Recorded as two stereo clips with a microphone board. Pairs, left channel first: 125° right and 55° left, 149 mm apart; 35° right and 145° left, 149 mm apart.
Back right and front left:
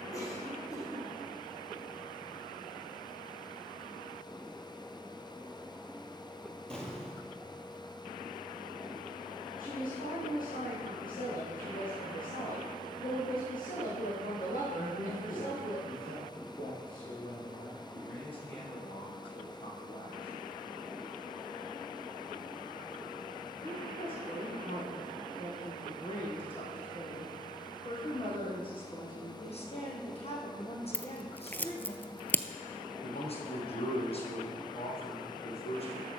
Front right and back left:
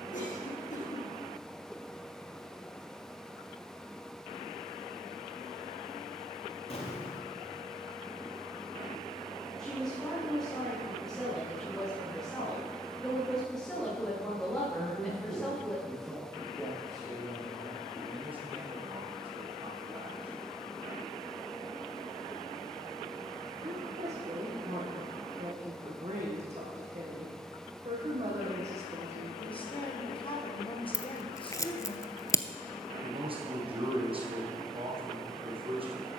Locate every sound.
0.1 s a cough: 55° right, 4 m
6.7 s an explosion: 40° right, 2 m
9.6 s a woman speaking: 120° right, 3.5 m
14.8 s a man speaking: 130° right, 4.5 m
17.9 s a man speaking: 170° right, 3.5 m
23.6 s a woman speaking: 175° right, 4.5 m
29.4 s a woman speaking: 85° right, 2.5 m
30.9 s scissors: 65° right, 0.5 m
33.0 s a man speaking: 165° right, 3.5 m